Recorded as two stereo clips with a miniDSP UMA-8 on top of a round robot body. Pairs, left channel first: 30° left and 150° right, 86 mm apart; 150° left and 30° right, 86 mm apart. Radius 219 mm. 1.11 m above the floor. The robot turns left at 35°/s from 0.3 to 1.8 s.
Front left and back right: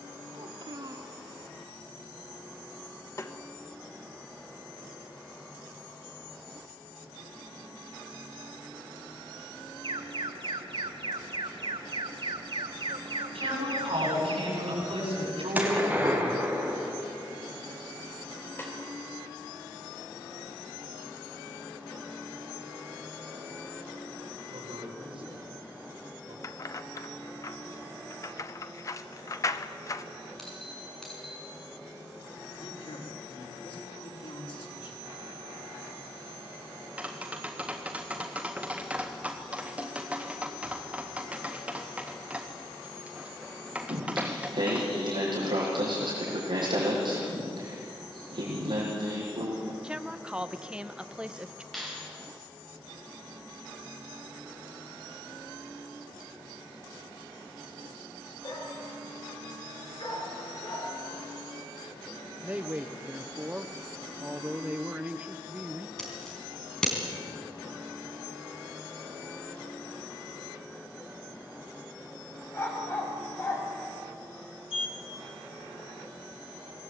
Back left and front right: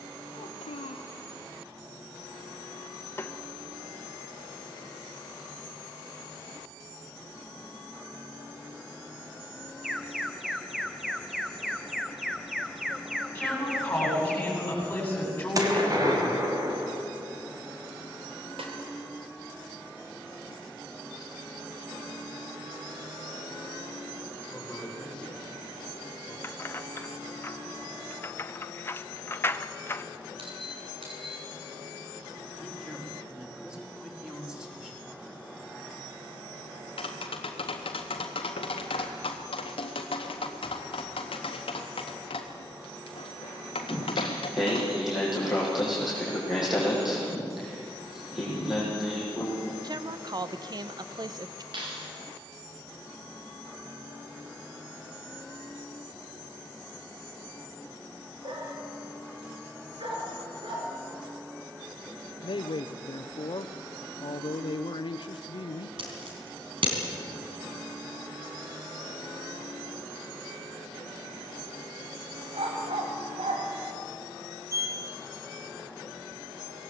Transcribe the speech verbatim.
General Hall became a place of joy and laughter. Hej, jag gillar inte att prata så jag ska sjunga istället. Himlen är blå. Shamrock Hall became a place of They waited, therefore, although they were anxious to be re-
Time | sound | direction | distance
0.3 | a child speaking | straight behind | 1.4 m
3.2 | a snare drum | 85° left | 1.4 m
9.8 | an alarm | 115° right | 0.5 m
13.3 | a woman speaking | 135° right | 9 m
15.6 | a gunshot | 75° right | 3.5 m
18.6 | a snare drum | 35° right | 3 m
24.5 | a man speaking | 130° right | 6.5 m
26.4 | keys jangling | 85° left | 0.6 m
30.4 | a squeak | 50° right | 7.5 m
32.6 | a woman speaking | 55° left | 3.5 m
37.0 | tapping | 135° left | 0.7 m
43.9 | singing | 115° right | 8.5 m
49.8 | a woman speaking | 70° right | 0.9 m
51.7 | a clap | 60° right | 6 m
58.4 | a dog barking | 5° right | 5.5 m
62.4 | a man speaking | 140° left | 0.9 m
66.0 | scissors | 55° right | 4 m
72.5 | a dog barking | 35° right | 3 m
74.7 | a sliding door | 30° left | 3.5 m